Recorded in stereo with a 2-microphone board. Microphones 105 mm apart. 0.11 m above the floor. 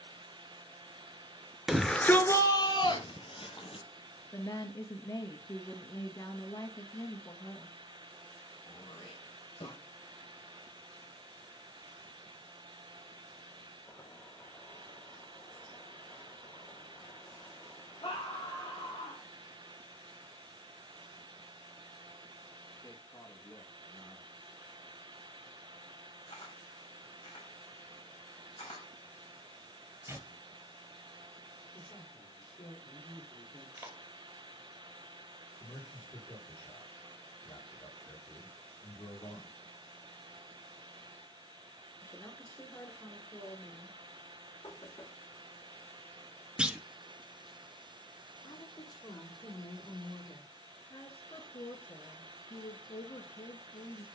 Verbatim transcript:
Come on! The man isn't made who wouldn't lay down a life of him for her. The merchants picked up the shop, wrapped it up carefully, and drove on. I cannot be too hard upon a poor old man. How did this run to a man or mortar? As for poor Phil, he would save her pigs and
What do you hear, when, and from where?
1.7 s a shout: 5° right (ahead or behind), 1.3 m; by 3.8 s 65° left (ahead or behind), 2.5 m
4.3 s a woman speaking: 30° left (ahead or behind), 1.8 m
8.7 s throat clearing: 55° left (ahead or behind), 4 m
13.8 s boiling: 20° left (ahead or behind), 3 m
18.0 s a scream: 50° left (ahead or behind), 3 m
22.8 s a man speaking: 30° left (ahead or behind), 3 m
26.3 s a camera shutter: 60° left (ahead or behind), 5 m
30.1 s tearing paper: 25° right (ahead or behind), 2.5 m
31.7 s a man speaking: 45° left (ahead or behind), 3 m
33.8 s a clap: 25° right (ahead or behind), 1.7 m
35.6 s a man speaking: 40° left (ahead or behind), 6 m
42.0 s a woman speaking: 25° left (ahead or behind), 1.6 m
44.6 s knocking: 45° left (ahead or behind), 3.5 m
46.6 s a clunk: 10° right (ahead or behind), 0.6 m
48.4 s a woman speaking: 45° left (ahead or behind), 5.5 m
50.9 s a woman speaking: 65° left (ahead or behind), 5 m